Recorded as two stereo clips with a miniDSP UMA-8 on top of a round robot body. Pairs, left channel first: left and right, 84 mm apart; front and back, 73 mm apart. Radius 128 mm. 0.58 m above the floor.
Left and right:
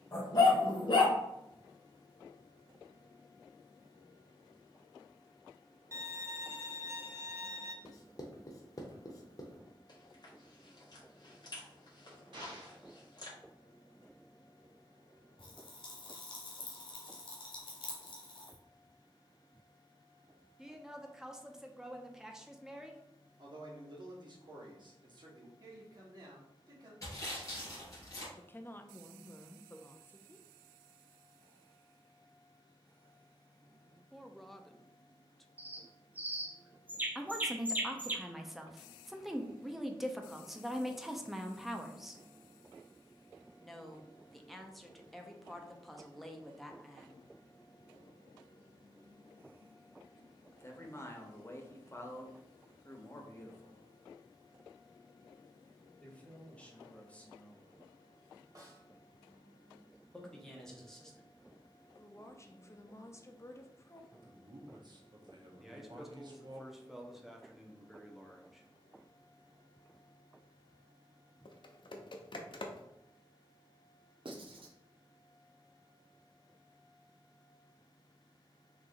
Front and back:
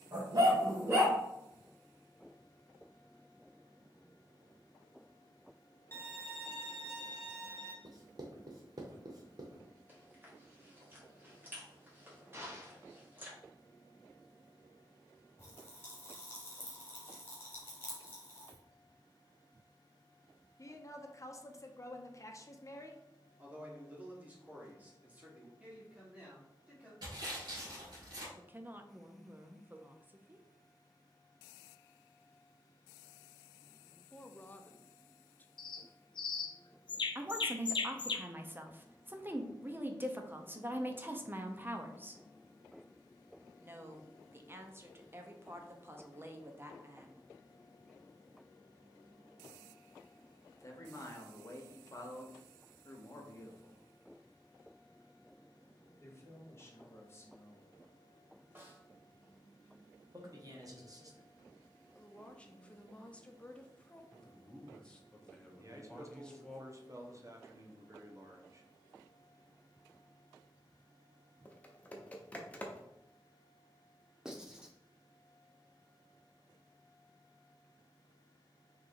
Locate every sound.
0.1 s a dog barking: 140° left, 1.8 m; by 1.2 s 105° left, 1.2 m
5.9 s a violin: 45° right, 1.4 m
7.8 s writing: 140° left, 0.6 m
9.9 s chewing: 115° left, 1.7 m
12.3 s an explosion: 120° right, 1.2 m
15.4 s a pop: 65° left, 1.1 m
20.6 s a woman speaking: 10° right, 0.9 m
23.4 s a man speaking: 115° right, 1.6 m
25.6 s a man speaking: 110° right, 1.9 m
27.0 s sawing: 145° left, 2.0 m
28.4 s a woman speaking: 135° left, 0.7 m
34.1 s a woman speaking: 5° left, 0.6 m
35.6 s a bird: 20° right, 0.5 m
37.1 s a woman speaking: 175° right, 0.8 m
43.6 s a woman speaking: straight behind, 0.9 m
50.5 s a man speaking: 35° left, 1.0 m
56.0 s a man speaking: 25° left, 1.4 m
58.5 s a snare drum: 120° right, 1.9 m
60.1 s a man speaking: 170° left, 1.4 m
62.0 s a woman speaking: 65° left, 0.8 m
64.1 s a man speaking: 80° right, 1.1 m
65.6 s a man speaking: 175° right, 1.0 m
71.5 s typing on a keyboard: 70° left, 0.7 m
74.2 s writing: 100° right, 0.8 m